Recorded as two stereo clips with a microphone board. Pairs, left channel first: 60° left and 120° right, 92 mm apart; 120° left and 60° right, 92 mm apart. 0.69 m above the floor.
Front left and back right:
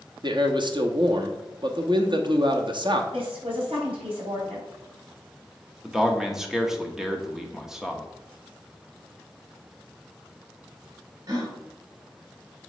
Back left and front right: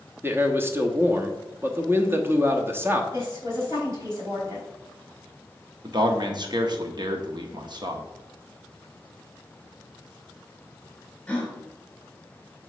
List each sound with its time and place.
0.2 s a man speaking: 120° right, 0.9 m
3.1 s a woman speaking: 120° right, 3 m
5.8 s a man speaking: 35° right, 1.0 m
11.3 s a gasp: 160° right, 2.5 m